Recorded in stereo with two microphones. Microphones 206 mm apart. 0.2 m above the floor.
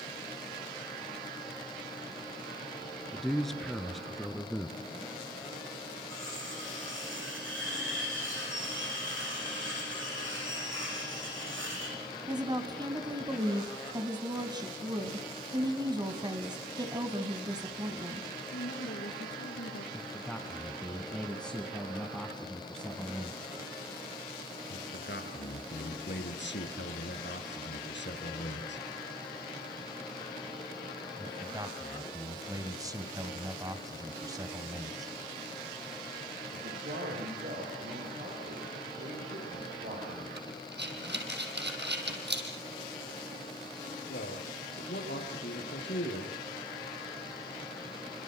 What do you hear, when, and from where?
3.1 s a man speaking: centre (ahead or behind), 2.5 m
6.1 s cutlery clinking: 85° right, 8 m
12.3 s a woman speaking: 20° right (ahead or behind), 1.6 m
18.5 s a woman speaking: 80° left, 6 m
19.9 s a man speaking: 5° left (ahead or behind), 2 m
24.7 s a man speaking: 65° left (ahead or behind), 3 m
31.2 s a man speaking: 20° right (ahead or behind), 1.7 m
36.5 s a man speaking: 60° right (ahead or behind), 8 m
40.4 s breathing: 60° right (ahead or behind), 5.5 m
44.1 s a man speaking: 65° left (ahead or behind), 6 m